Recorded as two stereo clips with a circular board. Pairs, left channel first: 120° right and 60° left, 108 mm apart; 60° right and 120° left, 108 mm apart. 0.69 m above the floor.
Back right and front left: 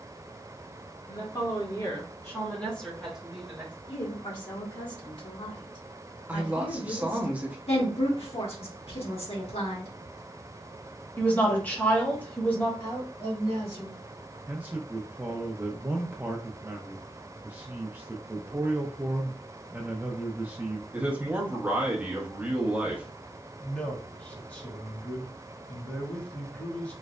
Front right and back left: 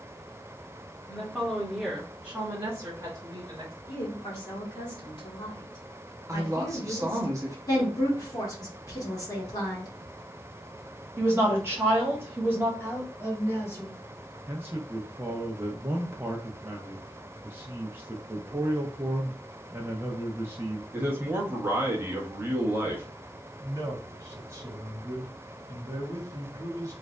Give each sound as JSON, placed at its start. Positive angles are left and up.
{"t": 1.1, "sound": "a woman speaking", "azimuth_deg": -135, "distance_m": 1.7}
{"t": 3.9, "sound": "a woman speaking", "azimuth_deg": -90, "distance_m": 1.9}
{"t": 6.3, "sound": "a woman speaking", "azimuth_deg": 120, "distance_m": 1.0}
{"t": 7.7, "sound": "a woman speaking", "azimuth_deg": -110, "distance_m": 1.6}
{"t": 11.2, "sound": "a woman speaking", "azimuth_deg": 175, "distance_m": 1.4}
{"t": 12.8, "sound": "a woman speaking", "azimuth_deg": -120, "distance_m": 2.0}
{"t": 14.5, "sound": "a man speaking", "azimuth_deg": 100, "distance_m": 0.7}
{"t": 20.9, "sound": "a man speaking", "azimuth_deg": 110, "distance_m": 1.0}
{"t": 23.6, "sound": "a man speaking", "azimuth_deg": 170, "distance_m": 1.3}